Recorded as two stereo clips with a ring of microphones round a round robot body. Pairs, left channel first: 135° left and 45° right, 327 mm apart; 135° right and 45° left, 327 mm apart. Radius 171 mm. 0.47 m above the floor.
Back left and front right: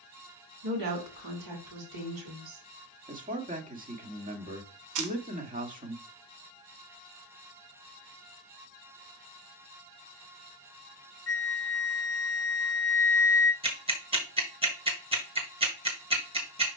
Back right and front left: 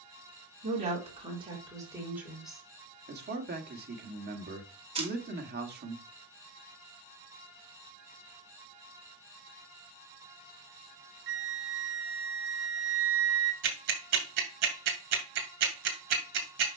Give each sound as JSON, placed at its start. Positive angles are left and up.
{"t": 0.6, "sound": "a woman speaking", "azimuth_deg": -20, "distance_m": 4.5}
{"t": 3.1, "sound": "a man speaking", "azimuth_deg": 5, "distance_m": 1.5}
{"t": 5.0, "sound": "a camera shutter", "azimuth_deg": -25, "distance_m": 1.3}
{"t": 11.3, "sound": "a flute", "azimuth_deg": 55, "distance_m": 1.0}
{"t": 13.6, "sound": "ticking", "azimuth_deg": 30, "distance_m": 2.0}